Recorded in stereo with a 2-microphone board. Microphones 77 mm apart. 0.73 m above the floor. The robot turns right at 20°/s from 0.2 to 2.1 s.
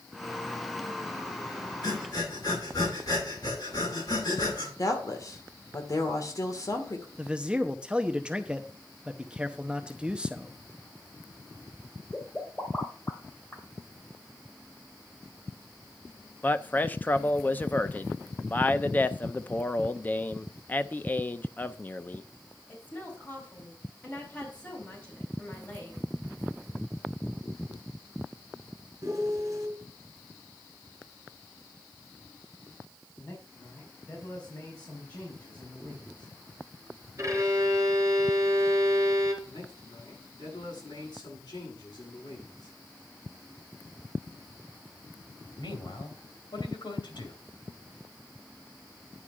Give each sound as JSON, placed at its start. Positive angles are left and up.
{"t": 1.8, "sound": "breathing", "side_deg": 50, "distance_m": 8.0}
{"t": 4.8, "sound": "a woman speaking", "side_deg": 45, "distance_m": 1.8}
{"t": 7.2, "sound": "a man speaking", "side_deg": -15, "distance_m": 0.7}
{"t": 12.1, "sound": "a pop", "side_deg": 15, "distance_m": 3.0}
{"t": 16.4, "sound": "a man speaking", "side_deg": 25, "distance_m": 0.6}
{"t": 22.7, "sound": "a woman speaking", "side_deg": 30, "distance_m": 4.5}
{"t": 29.0, "sound": "a piano", "side_deg": -45, "distance_m": 3.5}
{"t": 33.2, "sound": "a man speaking", "side_deg": 40, "distance_m": 4.5}
{"t": 37.2, "sound": "a violin", "side_deg": -40, "distance_m": 3.5}
{"t": 39.4, "sound": "a man speaking", "side_deg": 60, "distance_m": 8.5}
{"t": 45.6, "sound": "a man speaking", "side_deg": 80, "distance_m": 3.0}